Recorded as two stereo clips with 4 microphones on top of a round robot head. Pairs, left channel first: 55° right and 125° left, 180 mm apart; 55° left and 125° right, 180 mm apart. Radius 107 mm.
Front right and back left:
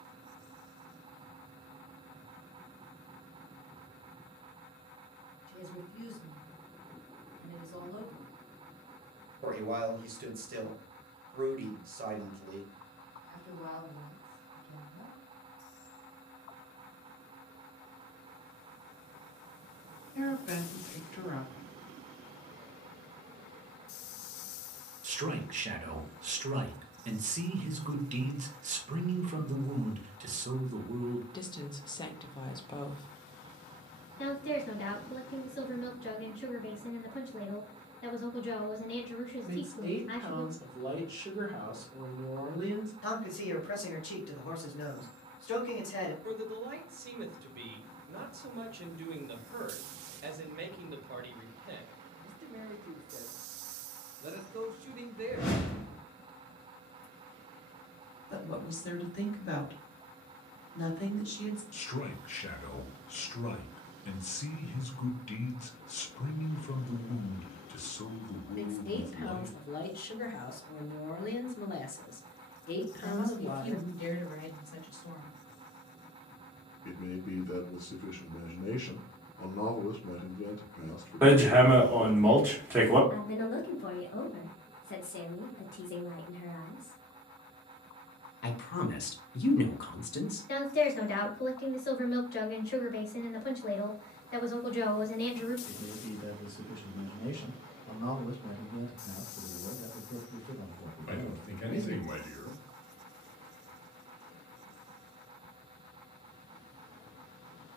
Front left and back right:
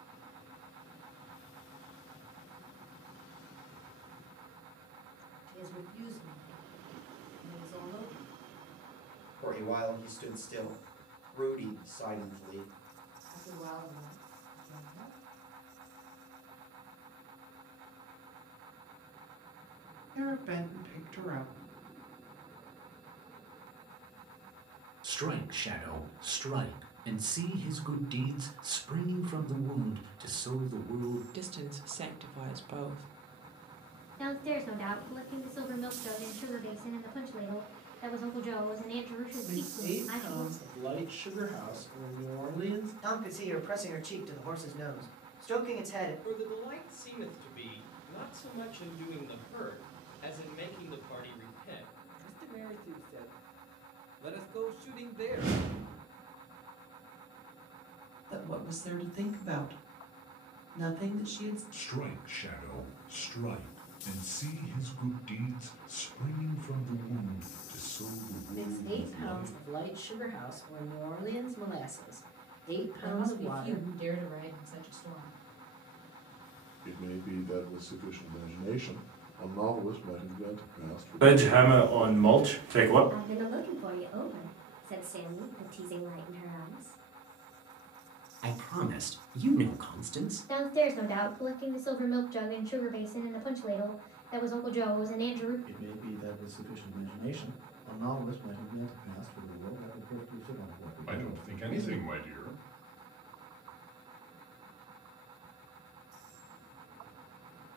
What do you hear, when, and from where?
5.5 s a woman speaking: 85° right, 1.8 m
9.4 s a man speaking: 95° left, 0.9 m
13.3 s a woman speaking: 85° right, 1.6 m
20.1 s a woman speaking: 100° right, 0.8 m
25.0 s a man speaking: 170° left, 0.7 m
31.3 s a woman speaking: 100° right, 0.6 m
34.2 s a woman speaking: 30° right, 1.5 m
39.4 s a woman speaking: 170° right, 0.8 m
43.0 s a man speaking: 35° right, 1.3 m
46.2 s a man speaking: 95° left, 0.7 m
52.2 s a man speaking: 175° left, 0.5 m
55.3 s a whoosh: 95° right, 1.3 m
58.3 s a woman speaking: 70° right, 1.6 m
61.7 s a man speaking: straight ahead, 0.6 m
68.5 s a woman speaking: 20° right, 0.6 m
72.9 s a woman speaking: 55° right, 1.3 m
76.8 s a man speaking: 25° right, 0.7 m
81.2 s hammering: 155° right, 0.8 m
83.1 s a woman speaking: 80° right, 0.6 m
88.4 s a woman speaking: 90° right, 0.6 m
90.5 s a woman speaking: 20° right, 0.9 m
95.7 s a man speaking: 95° right, 1.2 m
101.1 s a man speaking: 40° right, 1.1 m